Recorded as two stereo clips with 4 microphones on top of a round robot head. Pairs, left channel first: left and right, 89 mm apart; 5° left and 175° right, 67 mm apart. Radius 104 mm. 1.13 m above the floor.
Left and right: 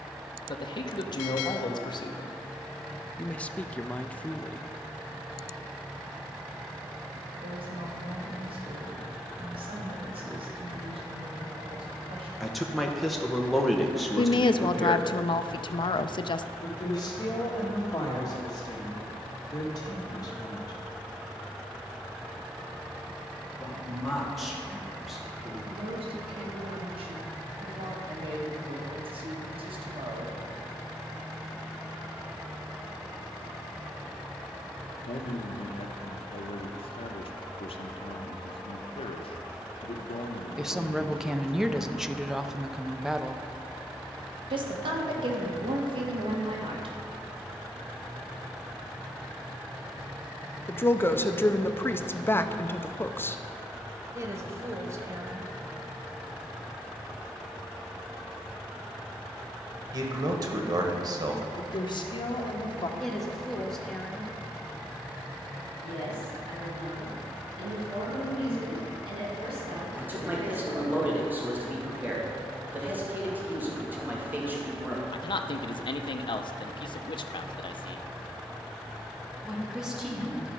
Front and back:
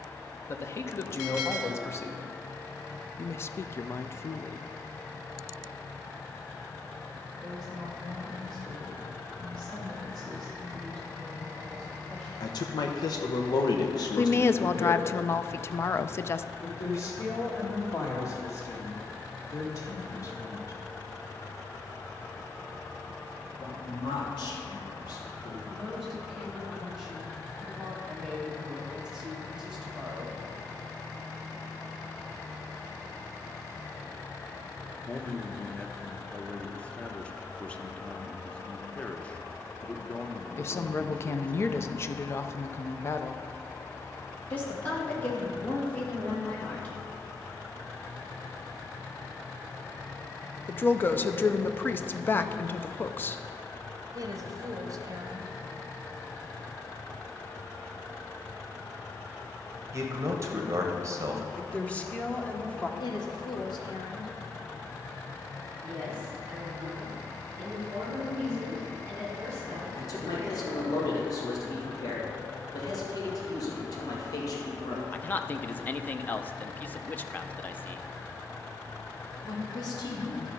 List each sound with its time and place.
0.5 s a man speaking: 55° left, 1.0 m
3.2 s a man speaking: 20° left, 0.5 m
7.4 s a woman speaking: 80° right, 1.9 m
12.4 s a man speaking: straight ahead, 0.8 m
14.2 s a woman speaking: 60° left, 0.5 m
16.6 s a woman speaking: 35° left, 2 m
23.6 s a man speaking: straight ahead, 2.5 m
25.6 s a woman speaking: 90° right, 1.9 m
28.1 s a man speaking: 95° right, 2.0 m
35.0 s a man speaking: 80° left, 0.9 m
40.6 s a woman speaking: 10° right, 0.8 m
44.5 s a woman speaking: 65° right, 1.7 m
50.7 s a woman speaking: 40° left, 0.7 m
54.1 s a woman speaking: 145° right, 1.0 m
59.9 s a man speaking: 130° right, 1.4 m
61.6 s a woman speaking: 75° left, 1.2 m
63.0 s a woman speaking: 5° left, 1.6 m
65.8 s a woman speaking: 115° right, 4 m
70.0 s a man speaking: 20° right, 2.5 m
75.1 s a man speaking: 70° left, 0.8 m
79.4 s a woman speaking: 10° right, 2.5 m